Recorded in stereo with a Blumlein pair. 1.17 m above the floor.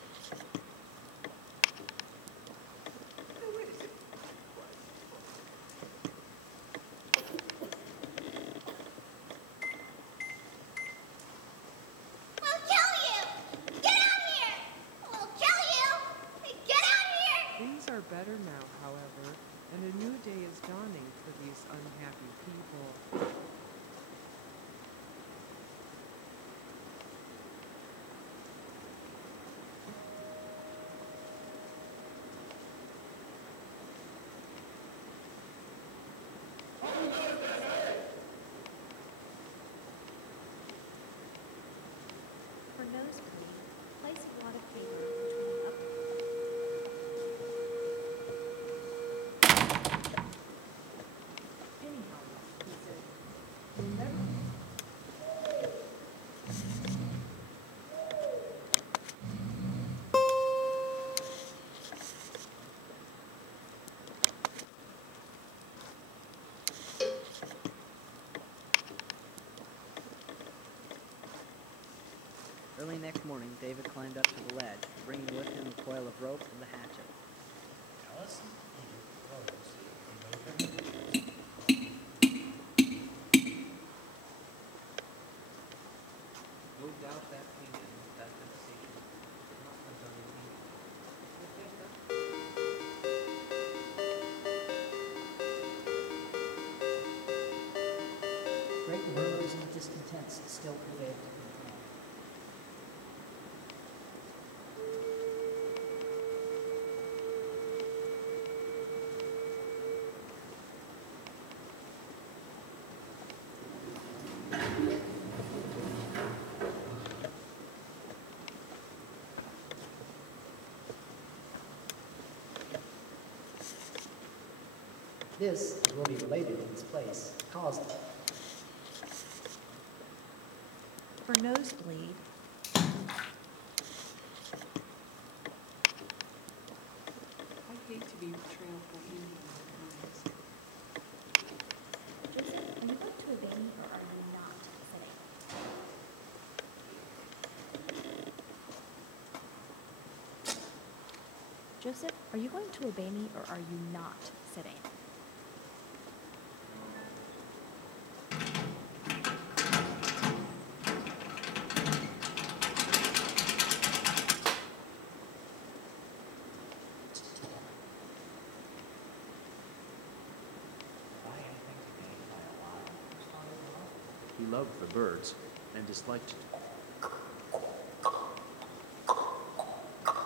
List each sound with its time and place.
3.4 s a man speaking: 40° right, 1.6 m; by 5.3 s 45° right, 3.5 m
7.2 s a cough: 45° right, 2.5 m
9.6 s a microwave: 15° left, 0.8 m
12.4 s a shout: 50° right, 2 m
17.6 s a woman speaking: 50° right, 0.6 m
23.1 s a thud: 40° right, 1.8 m
29.9 s a guitar: 45° right, 7.5 m
36.8 s a shout: 65° right, 2.5 m
42.8 s a woman speaking: 60° left, 1.3 m
44.7 s a flute: 15° right, 3.5 m
49.4 s a door slam: 30° right, 0.5 m
51.8 s a woman speaking: 25° right, 2 m
53.2 s snoring: 55° right, 4.5 m
60.1 s a guitar: 10° left, 1.1 m
67.0 s a cowbell: 5° left, 0.9 m
72.8 s a man speaking: 10° right, 0.7 m
78.0 s a man speaking: 15° right, 6 m
80.6 s tapping: straight ahead, 1.4 m
86.8 s a man speaking: 35° right, 3.5 m
92.1 s a ringtone: 40° left, 1.1 m
98.9 s a man speaking: 40° right, 6 m
104.8 s a flute: 55° right, 1.3 m
113.6 s a sliding door: 40° right, 3 m
119.4 s a drawer: 70° left, 0.9 m
125.4 s a man speaking: 35° right, 5 m
127.9 s a cowbell: 45° right, 4 m
131.3 s a woman speaking: 50° right, 1.1 m
132.6 s a splash: 25° left, 0.7 m
137.7 s a woman speaking: 20° left, 2.5 m
142.3 s a woman speaking: 65° right, 1.7 m
145.5 s a gunshot: 50° right, 6 m
150.4 s tape being pulled: 5° right, 3 m
151.8 s a woman speaking: 15° left, 0.9 m
156.6 s a piano: 70° right, 6.5 m
158.3 s a rattle: 35° left, 1.7 m
164.4 s a clap: 30° right, 1.0 m
167.1 s a gunshot: 55° right, 7.5 m
171.1 s a man speaking: 60° right, 6.5 m
174.4 s a man speaking: 55° right, 0.9 m
176.5 s ticking: 55° right, 6 m